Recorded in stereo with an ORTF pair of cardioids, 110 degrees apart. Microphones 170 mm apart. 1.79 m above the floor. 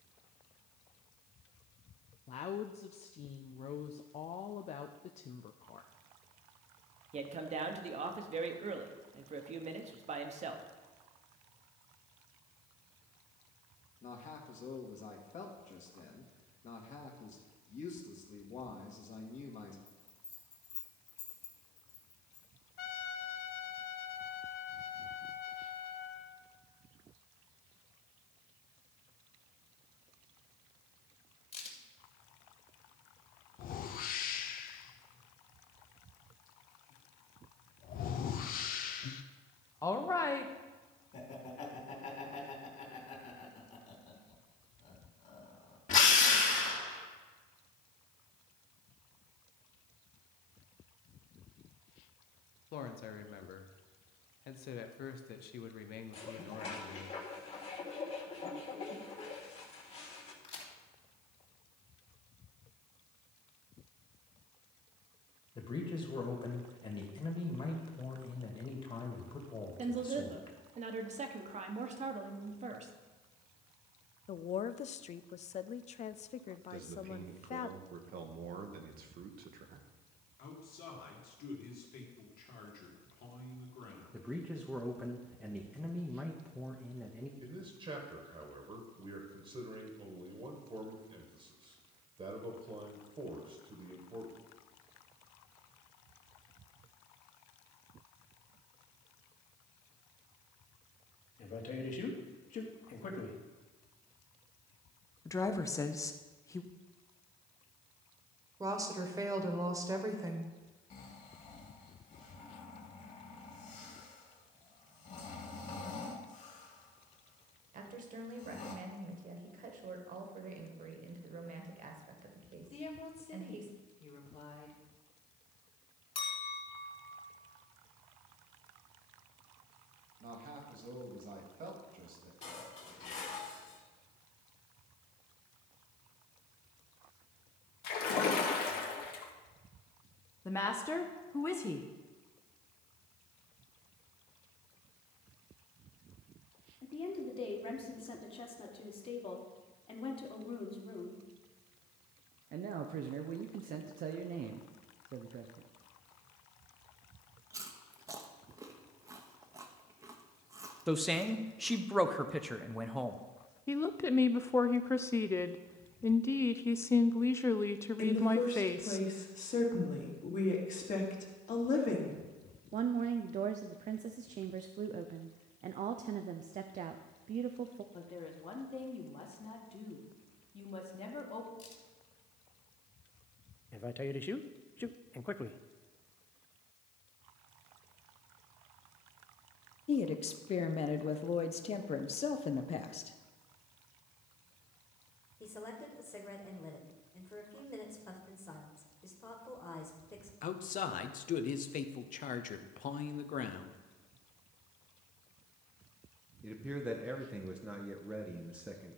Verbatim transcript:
Clouds of steam rose all about the timber car. He had come down to the office very early, and for a few minutes was by himself. Not half as old as I felt just then, not half as uselessly wise as I knew my... All right. Florence, I remember, had said at first that she would remain with Leonora and me. The breaches were open, and the enemy might pour in at any time and put all... Denzel did look, and uttered a second cry, more startling than the first. The war of the street was suddenly transfigured by Does someone the fathom. repel more than its fruits attract? Outside stood his faithful charger, pawing the ground. The breaches were open, and the enemy might pour in at any... In this chapter, however, we are considering only one form of emphasis, that of applying force to the important. If I tell you to shoot, shoot, and quickly. The driver says he... Rossiter failed and lost everything. After sternly reprimanding Mitya, he cut short all further inquiry into the romantic aspect of the case. The Emerald City, and he, he replied. Not half as old as I felt just then. The master? Who is he? At the end of the day, Remsen sent the chestnut to his stable and went to Orun's room. And now, prisoner, will you consent to tell your name? Said the president. So saying, she broke her pitcher and went home. He looked at me before he proceeded. Indeed, he seemed leisurely to read my face. In the first place, certainly, we expect a living. One morning, the doors of the princess's chambers flew open, and all ten of them stepped out, beautiful full. But there is one thing you must not do. You must never open... If I tell you to shoot, shoot, and quickly. He had experimented with Lloyd's temper himself in the past. He selected a cigarette and lit it, and for a few minutes puffed in silence, his thoughtful eyes fixed... Outside stood his faithful charger, pawing the ground. It appeared that everything was not yet ready in the second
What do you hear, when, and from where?
2.3 s a woman speaking: 40° left, 0.5 m
7.1 s a man speaking: 45° right, 1.3 m
14.0 s a man speaking: 45° left, 2 m
19.9 s a bell: 45° left, 2 m
22.8 s a trumpet: 70° left, 0.8 m
31.5 s a crack: 35° left, 2.5 m
33.6 s a whoosh: 60° left, 0.8 m
39.8 s a woman speaking: 20° left, 1.1 m
41.1 s laughter: 45° left, 3 m
45.9 s a drill: 45° left, 2.5 m
52.7 s a man speaking: 70° left, 0.9 m
56.1 s dishes clattering: 40° left, 2.5 m
60.4 s a crack: 35° left, 2.5 m
65.5 s a man speaking: 30° left, 2 m
69.8 s a woman speaking: 45° right, 1.3 m
74.3 s a woman speaking: 45° left, 0.5 m
76.7 s a man speaking: 70° right, 1.3 m
80.4 s a man speaking: 65° left, 2 m
84.1 s a man speaking: straight ahead, 1.0 m
87.4 s a man speaking: 35° right, 1.6 m
101.4 s a man speaking: 50° left, 2 m
105.2 s a woman speaking: 20° left, 0.9 m
108.6 s a woman speaking: 20° right, 1.5 m
110.9 s snoring: 45° left, 3 m
117.7 s a woman speaking: 50° right, 1.8 m
122.7 s a woman speaking: 40° left, 2 m
126.2 s a clink: 65° left, 2.5 m
130.2 s a man speaking: 60° right, 2 m
132.4 s dishes clattering: 45° left, 2.5 m
137.8 s a splash: 70° left, 1.9 m
140.4 s a woman speaking: 15° left, 0.9 m
146.8 s a woman speaking: 30° left, 1.9 m
152.5 s a man speaking: 60° right, 0.7 m
157.5 s chewing: 20° right, 1.1 m
160.9 s a man speaking: straight ahead, 0.6 m
163.7 s a woman speaking: 15° left, 0.6 m
168.0 s a woman speaking: 50° left, 2.5 m
172.7 s a woman speaking: 50° right, 0.5 m
177.9 s a woman speaking: 35° left, 1.8 m
181.6 s a crack: 45° left, 3 m
183.7 s a man speaking: 10° left, 0.5 m
189.9 s a woman speaking: 35° left, 0.9 m
195.4 s a woman speaking: 15° left, 1.8 m
200.4 s a man speaking: 50° left, 0.8 m
206.4 s a man speaking: 10° right, 0.8 m